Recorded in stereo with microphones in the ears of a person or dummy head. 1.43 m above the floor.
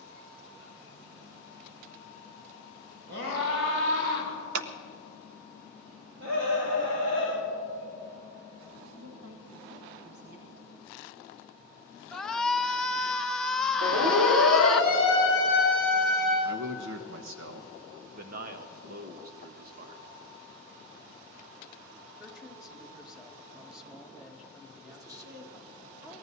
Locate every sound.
3.1 s a scream: 70° right (ahead or behind), 6 m; by 4.3 s 85° right, 5.5 m
4.5 s scissors: 80° right, 0.6 m
6.2 s a scream: 65° right (ahead or behind), 3 m
9.0 s a woman speaking: 60° right (ahead or behind), 1.1 m
12.1 s a shout: 5° left (ahead or behind), 0.6 m
13.8 s a siren: 55° right (ahead or behind), 3 m; by 16.4 s 50° right (ahead or behind), 6.5 m
16.4 s a man speaking: 70° right (ahead or behind), 1.0 m
18.1 s a man speaking: 50° right (ahead or behind), 1.0 m
22.2 s a woman speaking: 5° right (ahead or behind), 1.9 m
24.9 s a woman speaking: 20° right (ahead or behind), 1.6 m